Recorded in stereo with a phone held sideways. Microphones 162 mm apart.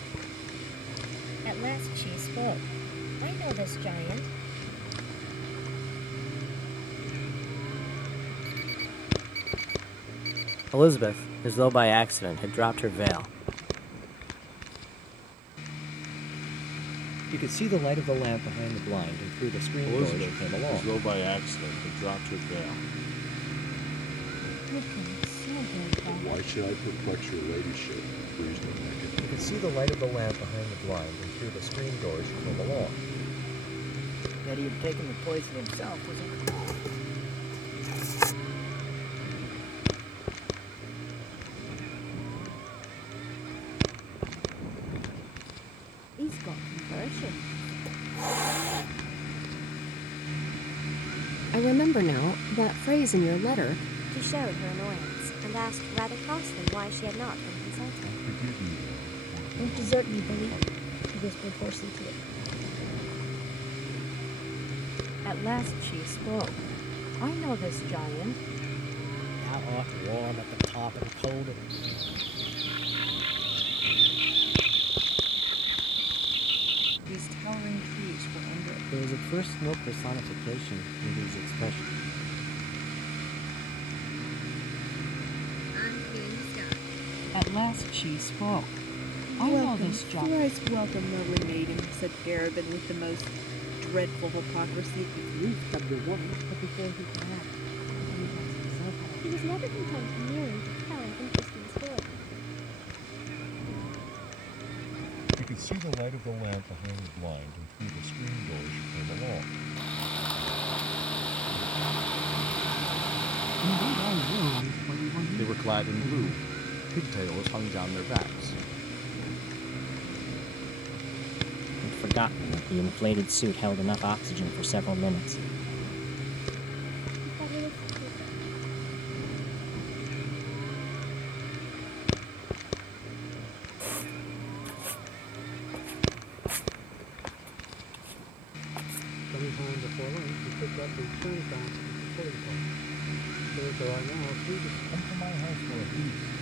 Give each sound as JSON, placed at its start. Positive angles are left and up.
{"t": 1.4, "sound": "a woman speaking", "side_deg": -65}
{"t": 8.4, "sound": "an alarm clock", "side_deg": -40}
{"t": 10.7, "sound": "a man speaking", "side_deg": 10}
{"t": 17.3, "sound": "a man speaking", "side_deg": 45}
{"t": 19.9, "sound": "a man speaking", "side_deg": 35}
{"t": 24.7, "sound": "a woman speaking", "side_deg": 70}
{"t": 26.1, "sound": "a man speaking", "side_deg": 85}
{"t": 29.2, "sound": "a man speaking", "side_deg": 20}
{"t": 34.5, "sound": "a man speaking", "side_deg": 10}
{"t": 36.5, "sound": "a drawer", "side_deg": 20}
{"t": 46.2, "sound": "a woman speaking", "side_deg": 10}
{"t": 47.9, "sound": "a hiss", "side_deg": -15}
{"t": 51.5, "sound": "a woman speaking", "side_deg": 65}
{"t": 54.1, "sound": "a woman speaking", "side_deg": -15}
{"t": 58.0, "sound": "a man speaking", "side_deg": -60}
{"t": 59.6, "sound": "a woman speaking", "side_deg": 40}
{"t": 65.2, "sound": "a woman speaking", "side_deg": 15}
{"t": 69.4, "sound": "a man speaking", "side_deg": -45}
{"t": 71.7, "sound": "a bird", "side_deg": -35}
{"t": 77.1, "sound": "a woman speaking", "side_deg": -65}
{"t": 78.9, "sound": "a man speaking", "side_deg": 35}
{"t": 85.7, "sound": "a woman speaking", "side_deg": 70}
{"t": 87.3, "sound": "a woman speaking", "side_deg": 35}
{"t": 89.3, "sound": "a woman speaking", "side_deg": -75}
{"t": 95.2, "sound": "a man speaking", "side_deg": -80}
{"t": 96.5, "sound": "a woman speaking", "side_deg": 55}
{"t": 99.2, "sound": "a woman speaking", "side_deg": 0}
{"t": 105.4, "sound": "a man speaking", "side_deg": -55}
{"t": 109.8, "sound": "sawing", "side_deg": 5}
{"t": 113.6, "sound": "a man speaking", "side_deg": -30}
{"t": 115.4, "sound": "a man speaking", "side_deg": -25}
{"t": 121.8, "sound": "a man speaking", "side_deg": 35}
{"t": 127.2, "sound": "a woman speaking", "side_deg": -75}
{"t": 133.8, "sound": "a squeak", "side_deg": -10}
{"t": 139.3, "sound": "a man speaking", "side_deg": 35}
{"t": 144.9, "sound": "a man speaking", "side_deg": 35}